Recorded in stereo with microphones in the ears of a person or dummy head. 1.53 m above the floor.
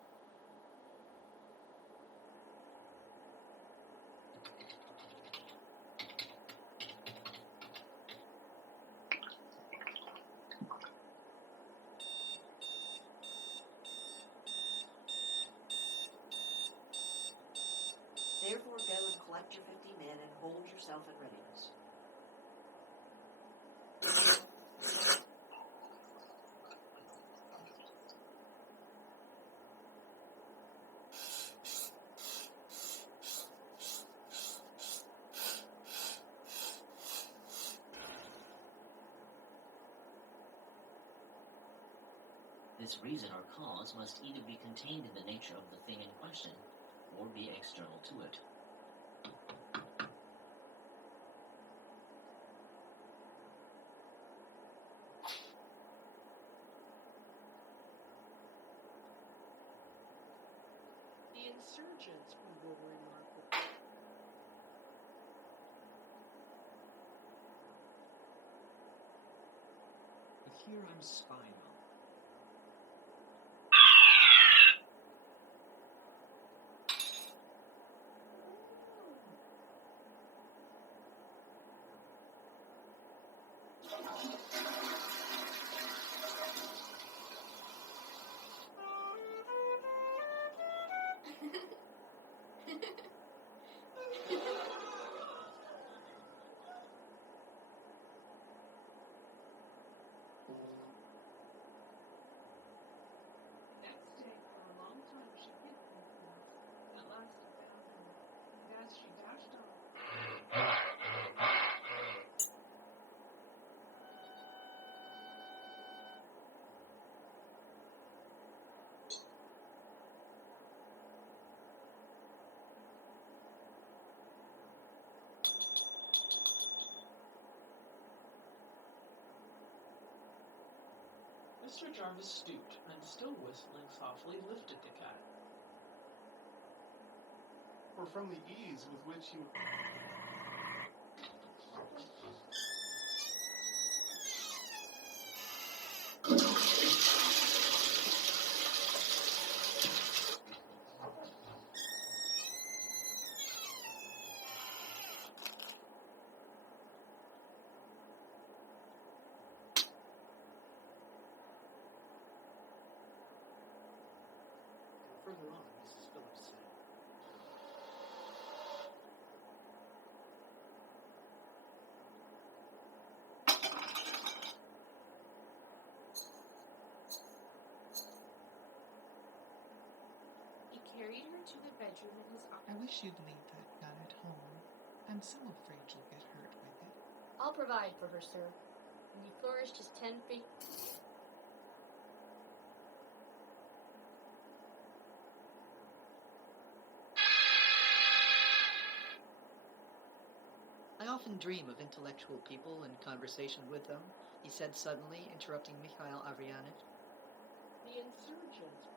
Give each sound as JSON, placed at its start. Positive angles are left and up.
{"t": 4.3, "sound": "typing on a keyboard", "side_deg": 10, "distance_m": 1.9}
{"t": 9.1, "sound": "a gasp", "side_deg": -15, "distance_m": 0.8}
{"t": 12.0, "sound": "an alarm clock", "side_deg": 0, "distance_m": 1.4}
{"t": 18.4, "sound": "a woman speaking", "side_deg": 15, "distance_m": 2.0}
{"t": 24.0, "sound": "writing", "side_deg": 15, "distance_m": 0.7}
{"t": 25.5, "sound": "a running tap", "side_deg": 25, "distance_m": 1.5}
{"t": 31.1, "sound": "writing", "side_deg": -90, "distance_m": 0.9}
{"t": 37.9, "sound": "an explosion", "side_deg": -20, "distance_m": 2.5}
{"t": 42.8, "sound": "a man speaking", "side_deg": 10, "distance_m": 1.7}
{"t": 49.2, "sound": "knocking", "side_deg": -5, "distance_m": 2.0}
{"t": 55.1, "sound": "a crack", "side_deg": 25, "distance_m": 0.9}
{"t": 61.3, "sound": "a woman speaking", "side_deg": -40, "distance_m": 1.0}
{"t": 63.5, "sound": "a clap", "side_deg": -10, "distance_m": 1.7}
{"t": 70.5, "sound": "a man speaking", "side_deg": 45, "distance_m": 0.8}
{"t": 73.7, "sound": "a fire alarm", "side_deg": -10, "distance_m": 1.7}
{"t": 76.9, "sound": "cutlery clinking", "side_deg": 0, "distance_m": 3.0}
{"t": 78.3, "sound": "a cat meowing", "side_deg": 20, "distance_m": 2.5}
{"t": 83.8, "sound": "a toilet flushing", "side_deg": -15, "distance_m": 1.6}
{"t": 88.8, "sound": "a flute", "side_deg": 75, "distance_m": 0.6}
{"t": 91.2, "sound": "a giggle", "side_deg": -30, "distance_m": 1.7}
{"t": 94.0, "sound": "a gasp", "side_deg": -5, "distance_m": 2.0}
{"t": 100.5, "sound": "a piano", "side_deg": -20, "distance_m": 1.1}
{"t": 103.7, "sound": "a woman speaking", "side_deg": 30, "distance_m": 2.0}
{"t": 110.0, "sound": "breathing", "side_deg": 30, "distance_m": 2.0}
{"t": 112.4, "sound": "hammering", "side_deg": 70, "distance_m": 1.1}
{"t": 113.9, "sound": "a trumpet", "side_deg": 25, "distance_m": 2.0}
{"t": 119.1, "sound": "a cowbell", "side_deg": 30, "distance_m": 1.3}
{"t": 125.4, "sound": "a bell", "side_deg": 15, "distance_m": 1.2}
{"t": 131.6, "sound": "a woman speaking", "side_deg": 25, "distance_m": 2.0}
{"t": 138.0, "sound": "a man speaking", "side_deg": -5, "distance_m": 2.5}
{"t": 139.6, "sound": "a bird", "side_deg": 20, "distance_m": 0.9}
{"t": 141.2, "sound": "a squeak", "side_deg": 0, "distance_m": 2.0}
{"t": 146.2, "sound": "a toilet flushing", "side_deg": -35, "distance_m": 0.6}
{"t": 150.5, "sound": "a squeak", "side_deg": 15, "distance_m": 3.0}
{"t": 155.4, "sound": "crumpling", "side_deg": 25, "distance_m": 0.5}
{"t": 159.8, "sound": "breaking glass", "side_deg": -15, "distance_m": 1.9}
{"t": 165.0, "sound": "a man speaking", "side_deg": 5, "distance_m": 2.5}
{"t": 167.2, "sound": "a whoosh", "side_deg": 0, "distance_m": 3.0}
{"t": 173.5, "sound": "breaking glass", "side_deg": -15, "distance_m": 3.0}
{"t": 176.1, "sound": "a rattle", "side_deg": -15, "distance_m": 1.3}
{"t": 180.7, "sound": "a woman speaking", "side_deg": 45, "distance_m": 0.5}
{"t": 182.7, "sound": "a woman speaking", "side_deg": -40, "distance_m": 1.3}
{"t": 187.4, "sound": "a woman speaking", "side_deg": -50, "distance_m": 1.0}
{"t": 190.5, "sound": "a zipper", "side_deg": 75, "distance_m": 0.6}
{"t": 197.2, "sound": "an alarm", "side_deg": -25, "distance_m": 1.6}
{"t": 201.0, "sound": "a man speaking", "side_deg": -5, "distance_m": 0.6}
{"t": 207.8, "sound": "a woman speaking", "side_deg": 20, "distance_m": 2.5}